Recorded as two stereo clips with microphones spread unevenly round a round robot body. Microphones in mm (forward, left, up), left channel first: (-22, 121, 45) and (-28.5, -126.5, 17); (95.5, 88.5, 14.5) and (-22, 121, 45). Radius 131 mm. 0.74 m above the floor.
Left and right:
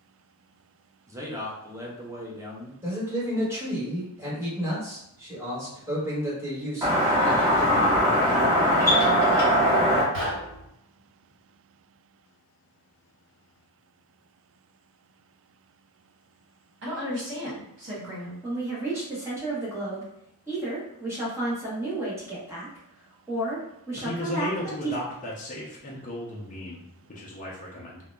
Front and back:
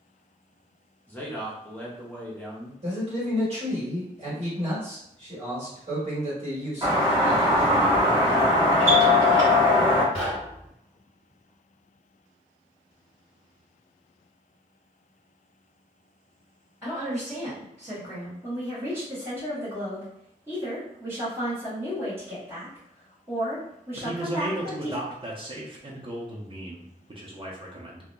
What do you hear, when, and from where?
1.1 s a man speaking: 40° right, 0.6 m
2.8 s a man speaking: 160° right, 1.4 m
6.8 s a doorbell: 135° right, 1.4 m
10.1 s knocking: 105° right, 1.4 m
16.8 s a woman speaking: 115° right, 1.6 m
18.4 s a woman speaking: 120° right, 0.9 m
23.9 s a man speaking: 130° left, 0.5 m